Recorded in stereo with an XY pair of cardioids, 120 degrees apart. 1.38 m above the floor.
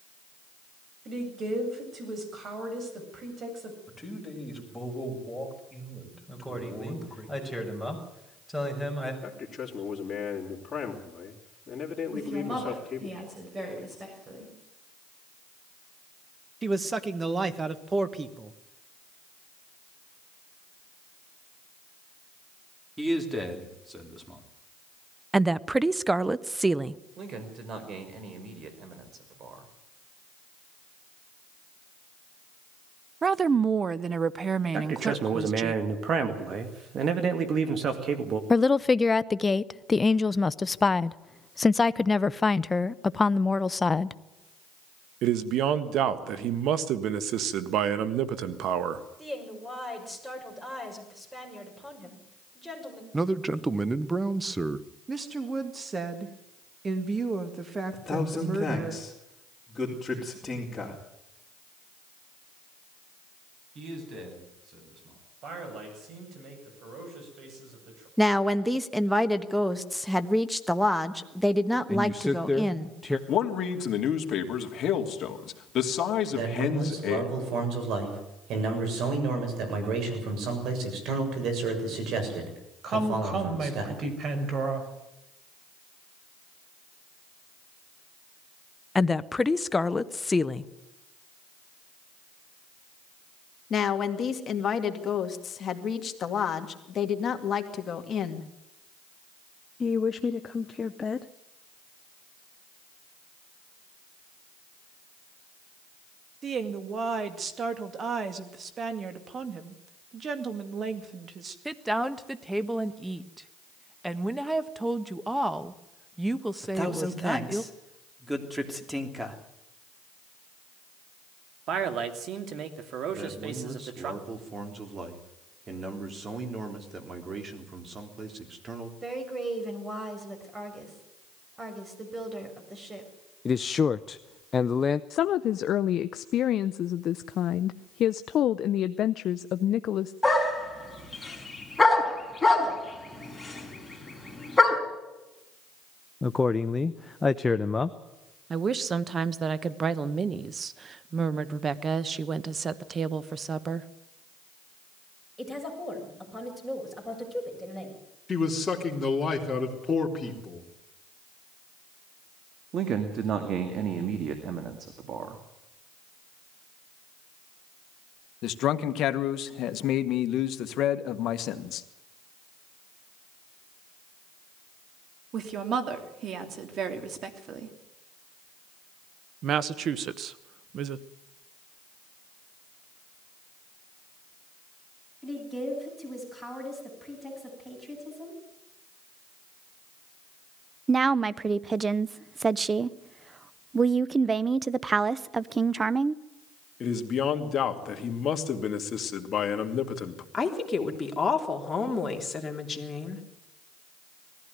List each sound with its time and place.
1.1 s a woman speaking: 45° right, 7.5 m
3.9 s a man speaking: straight ahead, 6 m
6.3 s a man speaking: 5° right, 6 m
9.2 s a man speaking: 30° left, 3.5 m
12.1 s a woman speaking: 30° right, 6.5 m
16.6 s a man speaking: 25° right, 1.6 m
23.0 s a man speaking: 10° right, 4 m
25.3 s a woman speaking: 15° right, 0.6 m
27.2 s a man speaking: 50° right, 5 m
33.2 s a woman speaking: 30° right, 0.7 m
34.7 s a man speaking: 50° right, 2 m
38.5 s a woman speaking: 20° left, 0.6 m
45.2 s a man speaking: 70° right, 1.4 m
49.2 s a woman speaking: 10° right, 7 m
53.1 s a man speaking: 15° right, 1.1 m
55.1 s a woman speaking: 25° right, 2 m
57.9 s a man speaking: 15° left, 4 m
63.8 s a man speaking: 50° right, 8.5 m
65.4 s a man speaking: 60° right, 9.5 m
68.2 s a woman speaking: straight ahead, 1.2 m
71.9 s a man speaking: 5° left, 1.2 m
73.3 s a man speaking: 50° left, 2.5 m
76.3 s a man speaking: 70° right, 7.5 m
82.8 s a woman speaking: 50° right, 5.5 m
89.0 s a woman speaking: 20° left, 0.8 m
93.7 s a woman speaking: 45° left, 2 m
99.8 s a woman speaking: 30° left, 0.8 m
106.4 s a woman speaking: 40° right, 2.5 m
111.7 s a woman speaking: 10° right, 1.3 m
116.6 s a man speaking: 5° right, 3 m
121.7 s a man speaking: 60° right, 2.5 m
123.1 s a man speaking: 35° right, 3.5 m
129.0 s a woman speaking: 25° right, 5.5 m
133.4 s a man speaking: 35° left, 0.5 m
135.1 s a woman speaking: 60° left, 0.5 m
140.2 s a dog barking: 10° left, 5 m
146.2 s a man speaking: 20° left, 0.7 m
148.5 s a woman speaking: 35° right, 1.1 m
155.4 s a woman speaking: 5° right, 7 m
158.3 s a man speaking: 20° left, 3.5 m
162.7 s a man speaking: 55° right, 2 m
168.4 s a man speaking: 65° left, 1.5 m
175.3 s a woman speaking: 55° right, 3 m
179.4 s a woman speaking: 55° right, 1.2 m
185.2 s a woman speaking: 10° right, 9 m
190.9 s a woman speaking: 25° right, 0.7 m
196.8 s a man speaking: 45° left, 2.5 m
200.3 s a woman speaking: 25° left, 3.5 m